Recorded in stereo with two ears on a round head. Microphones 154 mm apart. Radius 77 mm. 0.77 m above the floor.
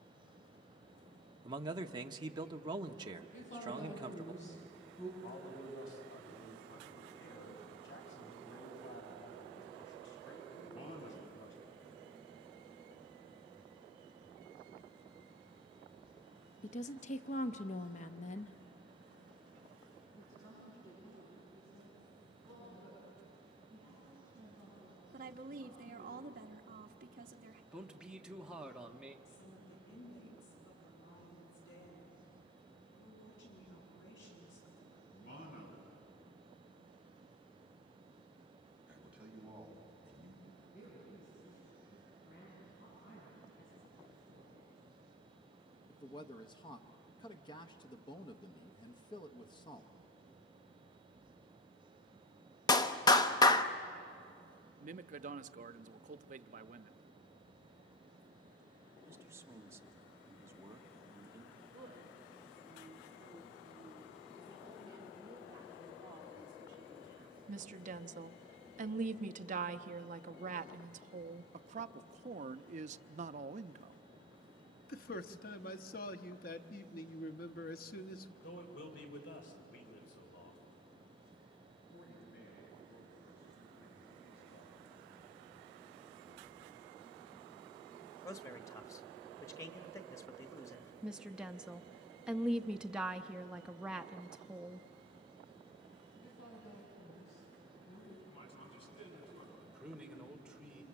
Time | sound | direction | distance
1.4 | a man speaking | 25° right (ahead or behind) | 1.1 m
3.3 | a woman speaking | 45° left (ahead or behind) | 8 m
5.2 | a man speaking | 75° left (ahead or behind) | 6.5 m
10.6 | a man speaking | 35° left (ahead or behind) | 2.5 m
16.6 | a woman speaking | 45° left (ahead or behind) | 0.7 m
20.2 | a woman speaking | 20° left (ahead or behind) | 9.5 m
25.1 | a woman speaking | 50° right (ahead or behind) | 1.0 m
27.7 | a man speaking | 5° right (ahead or behind) | 1.3 m
29.2 | a woman speaking | 85° left | 9.5 m
35.1 | a man speaking | 55° left (ahead or behind) | 6.5 m
38.8 | a man speaking | 10° right (ahead or behind) | 5.5 m
40.5 | a woman speaking | 55° left (ahead or behind) | 6.5 m
45.9 | a man speaking | 30° left (ahead or behind) | 0.9 m
52.7 | a clap | 25° left (ahead or behind) | 0.9 m
54.8 | a man speaking | 45° right (ahead or behind) | 0.7 m
59.0 | a man speaking | 15° right (ahead or behind) | 1.5 m
61.6 | a woman speaking | 25° right (ahead or behind) | 1.9 m
67.5 | a woman speaking | 45° right (ahead or behind) | 0.8 m
71.5 | a man speaking | 40° right (ahead or behind) | 0.6 m
74.9 | a man speaking | 55° left (ahead or behind) | 0.9 m
78.4 | a man speaking | 75° left (ahead or behind) | 2.5 m
81.9 | a man speaking | 60° left (ahead or behind) | 5 m
88.2 | a man speaking | 20° left (ahead or behind) | 1.2 m
91.0 | a woman speaking | 5° right (ahead or behind) | 0.5 m
96.2 | a woman speaking | 70° left (ahead or behind) | 5.5 m
98.3 | a man speaking | 35° left (ahead or behind) | 7 m
99.6 | a man speaking | 5° right (ahead or behind) | 3 m